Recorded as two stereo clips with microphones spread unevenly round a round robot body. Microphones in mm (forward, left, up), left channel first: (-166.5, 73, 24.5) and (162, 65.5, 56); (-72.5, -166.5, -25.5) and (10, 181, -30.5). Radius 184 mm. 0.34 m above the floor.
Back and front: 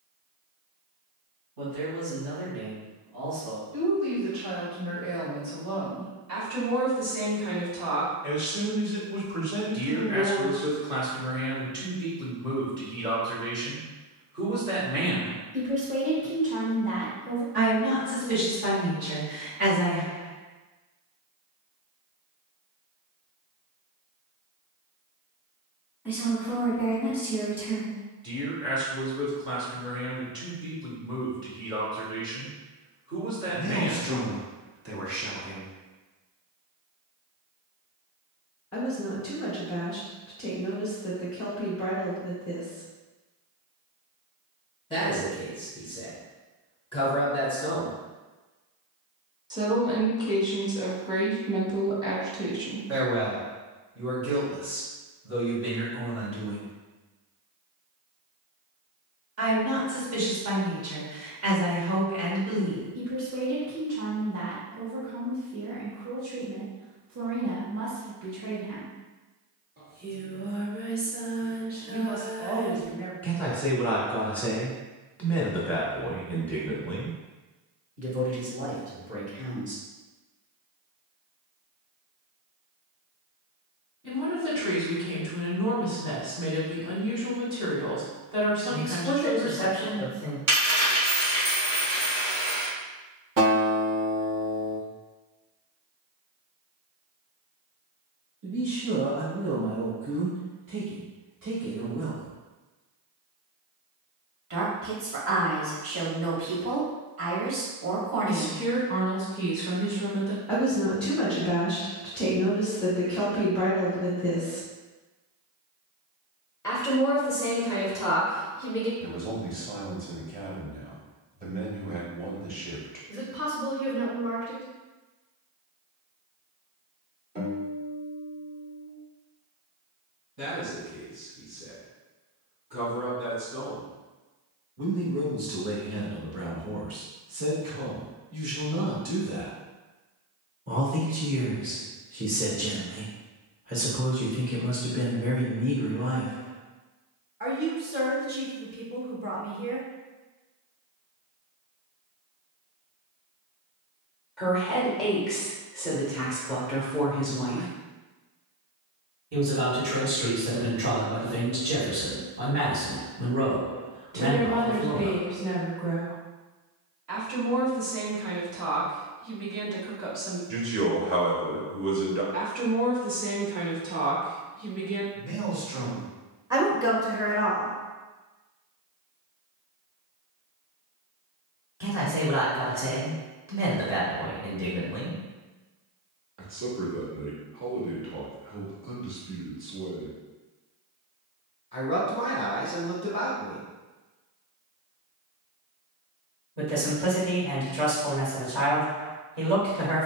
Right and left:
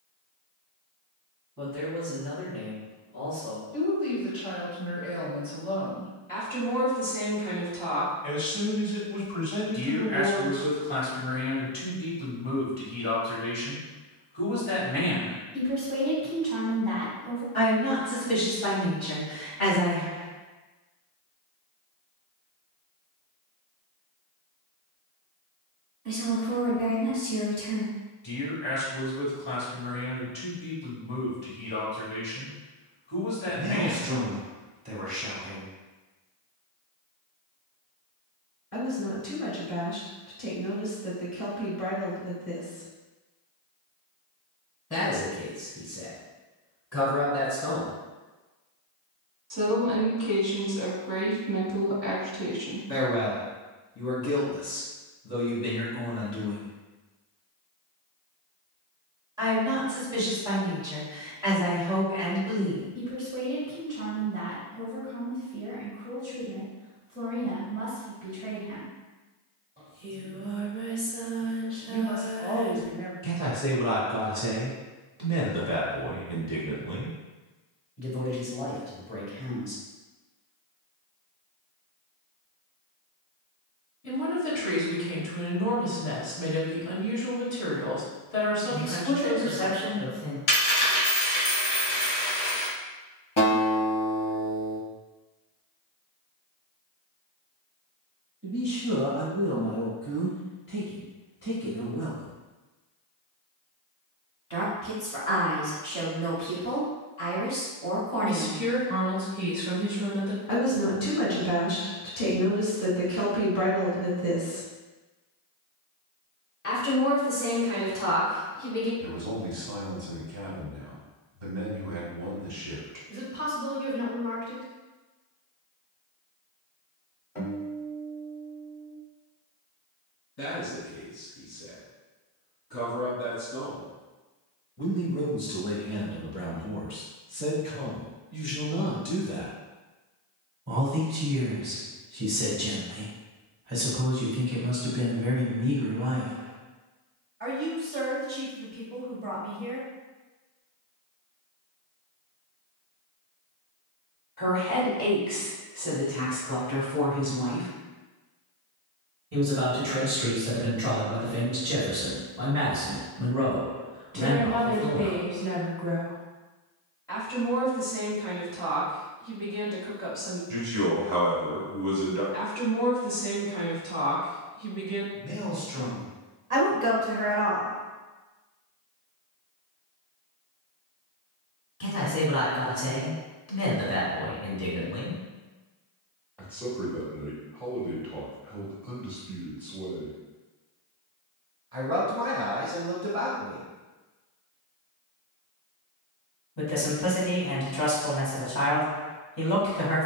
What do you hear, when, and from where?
1.6 s a man speaking: straight ahead, 1.7 m; by 3.6 s 30° right, 2.5 m
3.7 s a woman speaking: 5° right, 1.7 m
6.3 s a woman speaking: 25° right, 1.8 m
8.2 s a man speaking: 45° right, 1.3 m
9.7 s a man speaking: 75° right, 1.0 m
15.5 s a woman speaking: 50° left, 1.1 m
17.5 s a woman speaking: 35° right, 1.9 m
26.1 s a woman speaking: 90° left, 1.3 m
28.2 s a man speaking: 75° right, 0.9 m
33.5 s a man speaking: 10° left, 1.1 m
38.7 s a woman speaking: 105° right, 1.3 m
44.9 s a man speaking: 175° left, 1.3 m
49.5 s a woman speaking: 80° left, 1.0 m
52.9 s a man speaking: 50° right, 1.8 m
59.4 s a woman speaking: 5° left, 1.6 m
63.0 s a woman speaking: 15° left, 0.9 m
69.8 s singing: 25° left, 1.2 m
71.9 s a woman speaking: 25° right, 1.5 m
73.2 s a man speaking: 120° left, 0.9 m
78.0 s a man speaking: 50° right, 1.0 m
84.0 s a woman speaking: 75° right, 1.4 m
88.7 s a man speaking: 110° right, 0.9 m
90.5 s a dropped coin: 45° right, 1.2 m
93.4 s a guitar: 60° right, 1.9 m
98.4 s a man speaking: 30° right, 1.4 m
104.5 s a woman speaking: 30° right, 1.6 m
108.2 s a woman speaking: 125° right, 1.3 m
110.5 s a woman speaking: 105° right, 1.0 m
116.6 s a woman speaking: 125° right, 0.9 m
119.0 s a man speaking: 55° left, 1.3 m
123.1 s a woman speaking: 50° right, 1.3 m
127.3 s a guitar: 30° right, 1.5 m
130.4 s a man speaking: 60° right, 1.7 m
134.8 s a man speaking: 40° right, 1.2 m
140.7 s a man speaking: 45° left, 1.2 m
147.4 s a woman speaking: 40° left, 0.9 m
154.4 s a woman speaking: 110° right, 0.9 m
159.3 s a man speaking: 25° left, 1.8 m
164.1 s a woman speaking: 80° left, 1.1 m
167.1 s a woman speaking: 25° right, 1.6 m
170.5 s a man speaking: 45° left, 1.2 m
172.3 s a woman speaking: 30° left, 0.8 m
175.1 s a man speaking: 5° left, 1.8 m
176.5 s a woman speaking: 75° left, 0.9 m
181.8 s a man speaking: 85° right, 1.0 m
186.4 s a man speaking: 5° right, 0.9 m
191.7 s a man speaking: 140° left, 0.9 m
196.6 s a man speaking: 50° right, 1.5 m